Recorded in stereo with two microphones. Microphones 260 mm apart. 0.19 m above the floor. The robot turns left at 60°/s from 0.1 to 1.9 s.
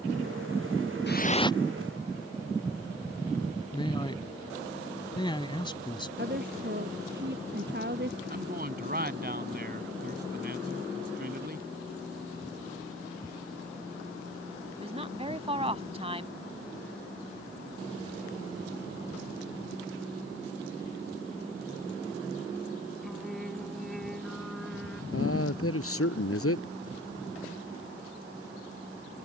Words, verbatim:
May I, may I ask this? Others to keep and childish. I'm going to ride down there. There's Bonanza, strandedly. It was not very far off the time. Uh, that is certain, is it?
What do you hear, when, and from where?
1.1 s dripping: 40° left; by 1.6 s 10° left
3.7 s a man speaking: 20° left (ahead or behind)
6.2 s a woman speaking: 40° right (ahead or behind)
8.3 s a man speaking: 35° right (ahead or behind)
14.8 s a woman speaking: 25° right (ahead or behind)
23.0 s singing: centre (ahead or behind)
25.1 s a man speaking: 60° left (ahead or behind)